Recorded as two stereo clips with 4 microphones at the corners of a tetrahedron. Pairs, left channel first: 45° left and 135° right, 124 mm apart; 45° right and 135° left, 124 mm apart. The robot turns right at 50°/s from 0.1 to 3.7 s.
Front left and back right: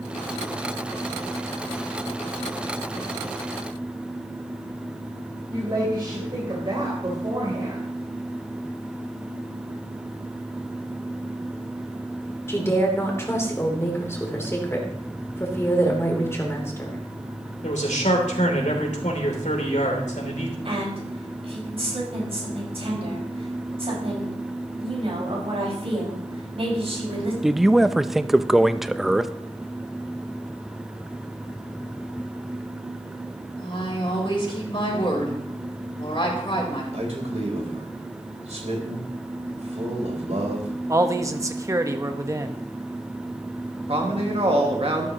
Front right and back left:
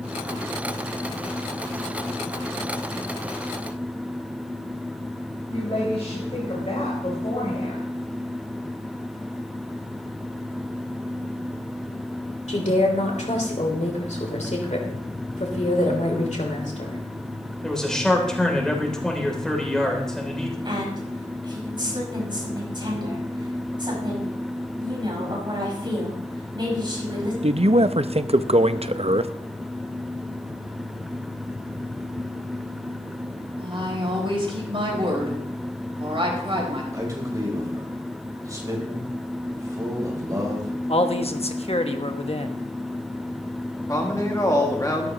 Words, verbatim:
You ladies should think of that beforehand. She dared not trust the old negress with her secret, for fear that it might reach her master. There was a sharp turn at every twenty or thirty yards, and at each... And if you could slip in something tender, something, you know, of what I feel, maybe she would listen. Did you ever think of going to Earth? I always keep my word, or I pride my... I took leave of her, smitten, full of love. All these insecurity were within. Promenade all around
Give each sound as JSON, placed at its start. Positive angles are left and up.
{"t": 5.5, "sound": "a woman speaking", "azimuth_deg": -80, "distance_m": 3.5}
{"t": 12.5, "sound": "a woman speaking", "azimuth_deg": -25, "distance_m": 3.0}
{"t": 17.6, "sound": "a man speaking", "azimuth_deg": 40, "distance_m": 3.0}
{"t": 20.6, "sound": "a woman speaking", "azimuth_deg": -170, "distance_m": 5.5}
{"t": 27.4, "sound": "a man speaking", "azimuth_deg": 135, "distance_m": 0.6}
{"t": 33.6, "sound": "a woman speaking", "azimuth_deg": 90, "distance_m": 4.0}
{"t": 36.9, "sound": "a man speaking", "azimuth_deg": -165, "distance_m": 3.5}
{"t": 40.9, "sound": "a man speaking", "azimuth_deg": -70, "distance_m": 1.1}
{"t": 43.9, "sound": "a woman speaking", "azimuth_deg": -105, "distance_m": 1.8}